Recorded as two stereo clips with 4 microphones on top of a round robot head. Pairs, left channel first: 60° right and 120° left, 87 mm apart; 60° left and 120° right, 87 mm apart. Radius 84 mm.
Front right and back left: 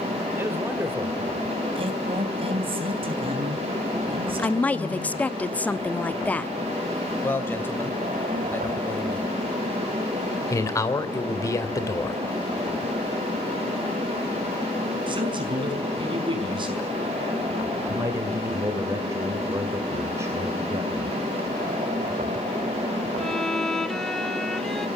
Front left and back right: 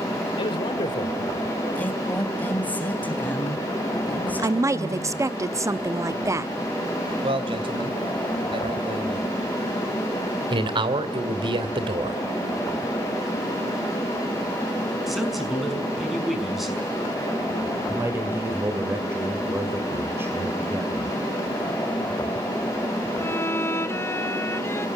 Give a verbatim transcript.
It was wonderful. It won't consent to them. I might have expected something like that. Well, gentlemen, I don't know. In an hour, it will be at the door. Sensible little Piggy Wiggies. I might indeed hold a rectory or a vicarage when we get one.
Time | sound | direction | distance
0.4 | a man speaking | 60° left | 2.5 m
1.8 | a woman speaking | 130° left | 3.5 m
4.4 | a woman speaking | 120° right | 1.1 m
7.2 | a man speaking | 125° right | 3.5 m
10.5 | a man speaking | 110° right | 3 m
15.1 | a man speaking | 150° left | 5.5 m
17.9 | a man speaking | straight behind | 2.5 m
23.2 | a violin | 25° left | 1.4 m